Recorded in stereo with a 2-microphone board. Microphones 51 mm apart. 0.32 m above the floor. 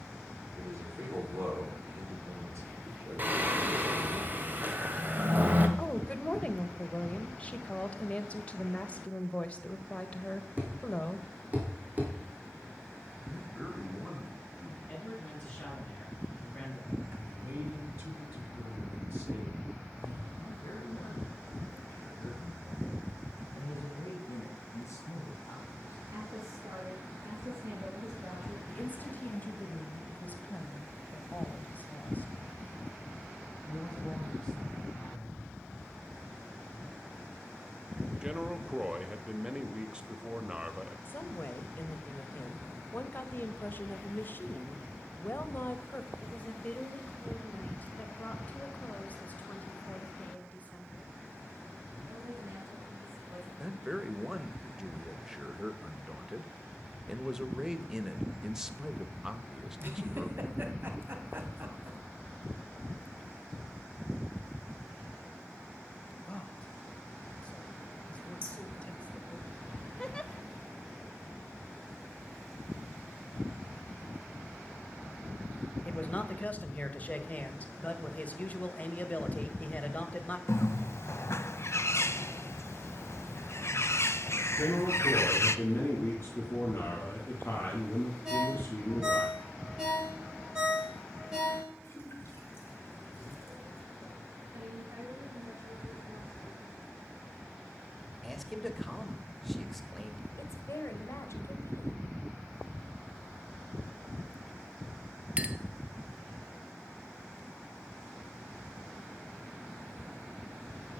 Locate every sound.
0.6 s a man speaking: 60° right (ahead or behind), 6.5 m
3.2 s singing: 35° right (ahead or behind), 1.5 m
5.8 s a woman speaking: 25° left (ahead or behind), 1.4 m
10.6 s a thud: 30° right (ahead or behind), 3 m
13.3 s a man speaking: 10° right (ahead or behind), 3 m
14.9 s a man speaking: 30° left (ahead or behind), 5.5 m
17.1 s a man speaking: 50° right (ahead or behind), 2 m
20.4 s a man speaking: 60° left (ahead or behind), 3 m
26.1 s a woman speaking: 80° right, 6 m
28.7 s a woman speaking: 30° left (ahead or behind), 2 m
33.6 s a man speaking: 15° left (ahead or behind), 3 m
38.2 s a man speaking: 15° right (ahead or behind), 1.0 m
41.0 s a woman speaking: 40° left (ahead or behind), 1.1 m
46.2 s a woman speaking: 30° left (ahead or behind), 1.7 m
52.1 s a woman speaking: 65° right (ahead or behind), 5.5 m
53.6 s a man speaking: 10° right (ahead or behind), 0.9 m
59.8 s a giggle: 45° right (ahead or behind), 2 m
66.2 s a man speaking: 20° left (ahead or behind), 1.5 m
68.4 s hammering: 45° right (ahead or behind), 3 m
70.0 s a giggle: 15° left (ahead or behind), 0.6 m
75.8 s a man speaking: 30° left (ahead or behind), 1.6 m
80.5 s a bird: 60° left (ahead or behind), 0.7 m
84.6 s a man speaking: 35° left (ahead or behind), 4 m
88.2 s a ringtone: 15° right (ahead or behind), 5 m
91.8 s a splash: 50° left (ahead or behind), 3.5 m
94.5 s a woman speaking: 70° right (ahead or behind), 4 m
98.2 s a man speaking: 5° left (ahead or behind), 1.2 m
100.4 s a woman speaking: 60° left (ahead or behind), 1.8 m
105.4 s a clink: 25° right (ahead or behind), 0.9 m